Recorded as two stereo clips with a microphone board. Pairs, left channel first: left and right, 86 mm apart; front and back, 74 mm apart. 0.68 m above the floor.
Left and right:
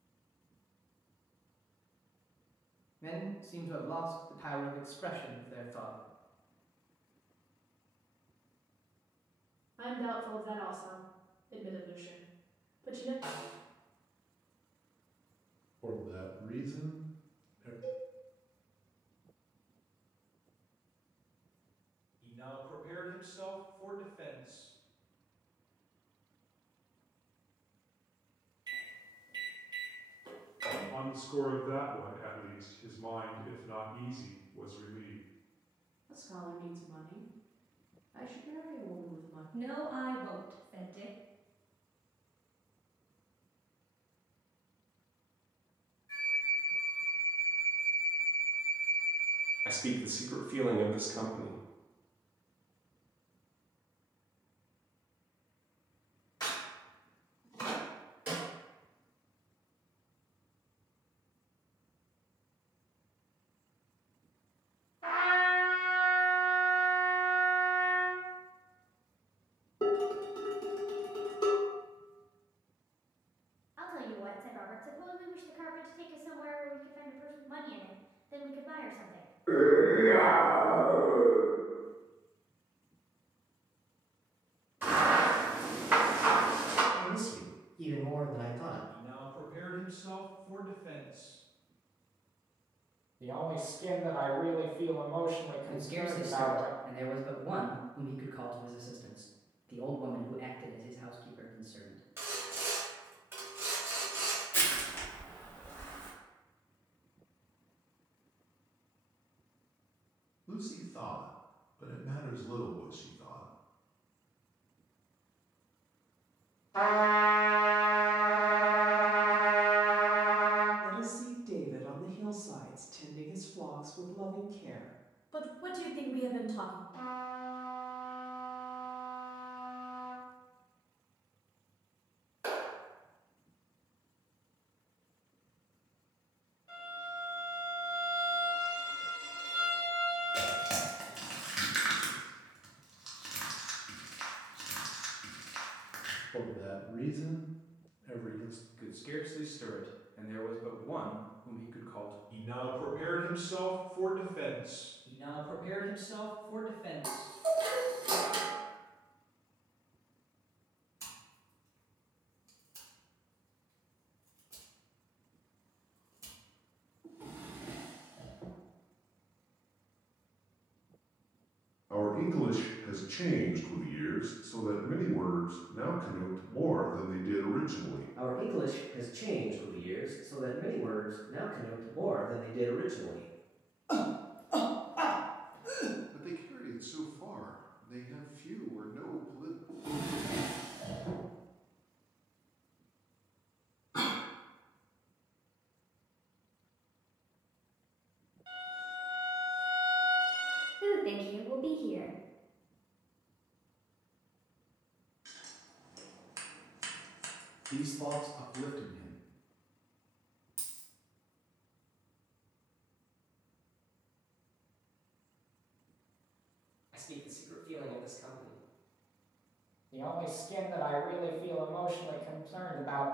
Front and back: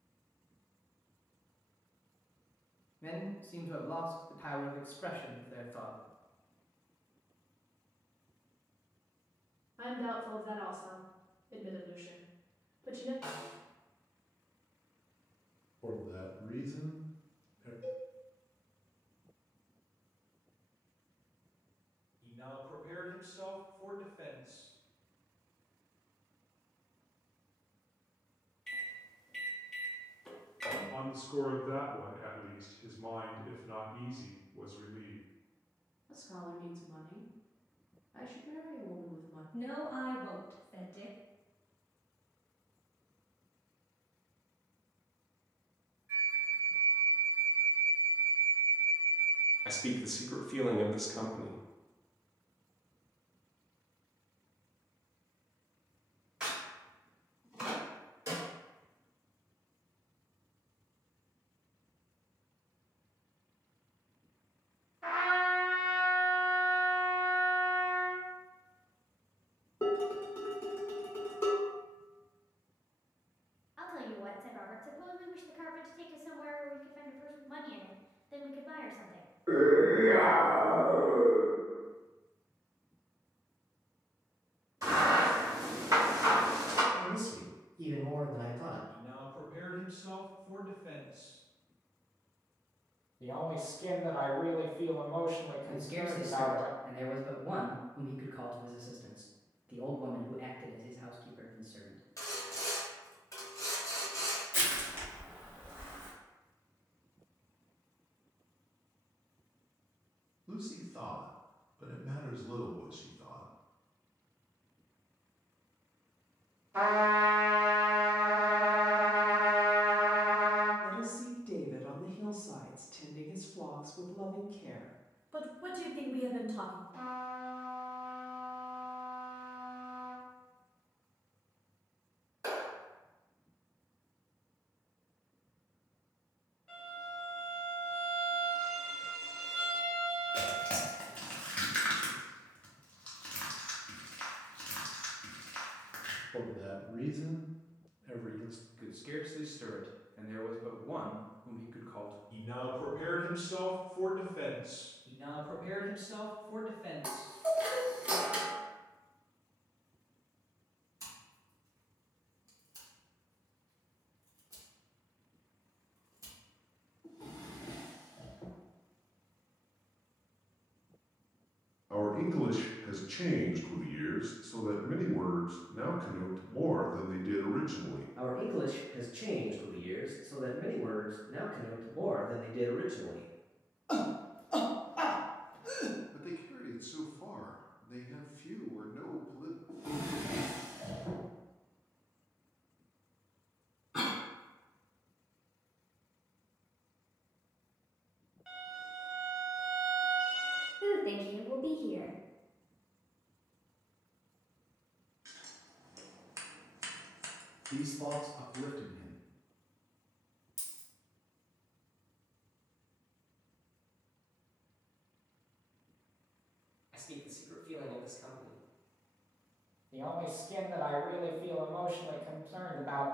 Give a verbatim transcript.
Men seem to have lost the power of expression of their thought. I am doubtful of that also, admitted Lucian. But you know... For that reason... He now prepared himself for defense. On the score of that one, at least, his mind, if not easy, was relieved. A scholar needs money. I should marry a woman with money. No, I won't, said Dick. I speak the secret feeling of this company. Even more than I thought. He now prepared himself for defense. The only skin that I really feel emotionally concerned about... And there was but one whom he could call to his assistance. The old woman who acted as his housekeeper and servant. Lucy thought, but it matters little what she thought. Let us see David on the hillsides tending his flocks with loving care. But what do you think we have been talking about? For that reason, every could scarcely stir it, and there was but one whom he could call to. He now prepared himself for defense. He now prepared himself for defense. Our English has changed with the years so that many words now connote more than they did originally. Our English has changed with the years so that many words now connote more than they did originally. But they carry it so far, they have few or no political... Who, think you, will be here? These thoughts uplifted him. I speak the secret feeling of this company. The only skin that I really feel emotionally concerned about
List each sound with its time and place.
3.0 s a man speaking: 50° left, 0.6 m
9.8 s a woman speaking: 130° right, 1.5 m
13.2 s a snare drum: 80° right, 1.8 m
15.8 s a man speaking: 15° right, 0.8 m
17.8 s a cowbell: 125° left, 1.6 m
22.2 s a man speaking: 160° right, 1.8 m
28.7 s a microwave: 85° right, 0.6 m
30.9 s a man speaking: 130° left, 1.1 m
36.1 s a woman speaking: 65° right, 0.6 m
39.5 s a woman speaking: 35° right, 1.1 m
46.1 s a flute: 120° left, 1.1 m
49.6 s a man speaking: 85° right, 0.6 m
56.4 s a crack: 105° left, 1.7 m
58.3 s a snare drum: 155° right, 1.5 m
65.0 s a trumpet: 100° left, 1.1 m
69.8 s dishes clattering: 55° left, 1.0 m
73.8 s a woman speaking: 100° right, 0.8 m
79.5 s a scream: 145° left, 1.2 m
84.8 s a crack: 150° right, 1.2 m
86.9 s a man speaking: 175° left, 1.3 m
88.9 s a man speaking: 125° right, 1.0 m
93.2 s a man speaking: 35° right, 0.9 m
95.7 s a man speaking: 135° right, 0.7 m
102.2 s sawing: 35° right, 0.8 m
104.5 s crushing: 145° left, 1.1 m
110.5 s a man speaking: 120° left, 0.6 m
116.7 s a trumpet: 125° left, 1.8 m
120.8 s a woman speaking: 65° right, 0.6 m
125.3 s a woman speaking: 120° left, 0.9 m
126.9 s a trumpet: 120° left, 0.8 m
132.4 s a clap: 145° right, 2.0 m
136.7 s a violin: 75° left, 1.0 m
140.3 s tearing paper: 15° right, 0.7 m
146.3 s a man speaking: 105° left, 0.6 m
148.8 s a man speaking: 125° left, 0.5 m
152.3 s a man speaking: 30° right, 0.7 m
155.1 s a man speaking: 100° left, 1.5 m
157.0 s a chime: 110° right, 0.6 m
161.0 s scissors: 140° right, 1.0 m
167.0 s a drawer: 25° right, 0.6 m
171.9 s a man speaking: 90° left, 0.7 m
178.2 s a man speaking: 110° right, 0.6 m
183.9 s a shout: 55° left, 0.5 m
186.1 s a man speaking: 40° right, 0.5 m
189.7 s a drawer: 125° right, 1.7 m
193.9 s a cough: 95° left, 1.3 m
198.5 s a violin: 100° right, 0.5 m
200.8 s a woman speaking: 25° right, 0.8 m
205.2 s scissors: 135° right, 0.6 m
207.7 s a man speaking: 170° right, 1.6 m
210.6 s a dropped coin: 145° right, 1.8 m
216.9 s a man speaking: 80° right, 2.0 m
219.9 s a man speaking: 120° left, 1.0 m